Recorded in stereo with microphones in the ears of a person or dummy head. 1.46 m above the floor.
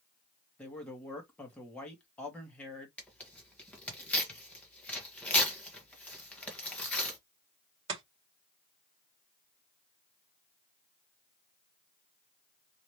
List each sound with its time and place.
0.6 s a man speaking: 10° left (ahead or behind), 1.9 m
3.0 s tearing paper: 10° left (ahead or behind), 1.5 m
7.9 s chopping: 30° right (ahead or behind), 2.5 m